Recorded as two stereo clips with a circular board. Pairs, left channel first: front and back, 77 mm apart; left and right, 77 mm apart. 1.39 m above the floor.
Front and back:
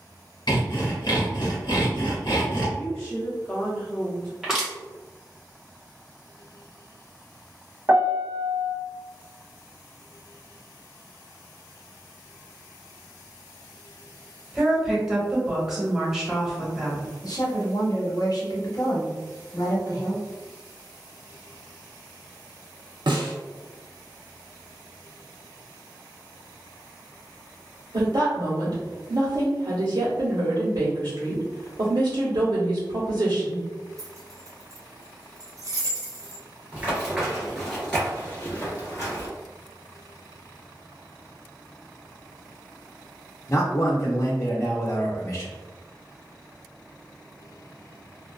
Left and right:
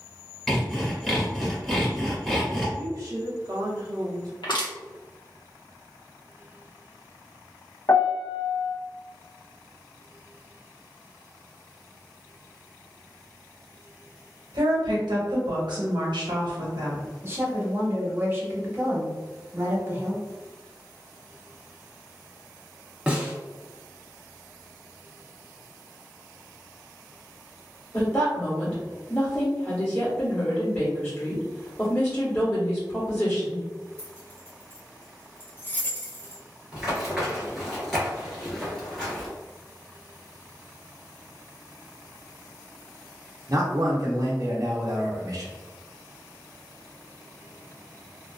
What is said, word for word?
You should have gone home. Para picked up the books and marched off with them. The shepherd wondered where she could be going. Right up the hill? But at that moment, nothing had as yet been heard in Baker Street of Mister Daubeney's proposition. Not one can land there now without our permission.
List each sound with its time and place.
0.5 s sawing: 5° left, 1.2 m
2.8 s a woman speaking: 75° right, 0.5 m
4.4 s crushing: 95° left, 1.0 m
7.9 s a piano: 130° left, 0.8 m
14.5 s a woman speaking: 95° right, 1.0 m
17.2 s a woman speaking: 30° right, 0.8 m
23.1 s a snare drum: 165° right, 0.7 m
27.9 s a woman speaking: 165° left, 1.1 m
34.0 s keys jangling: 150° left, 0.9 m
36.7 s running footsteps: 155° right, 1.4 m; by 39.3 s 10° left, 1.7 m
43.5 s a man speaking: 50° right, 0.5 m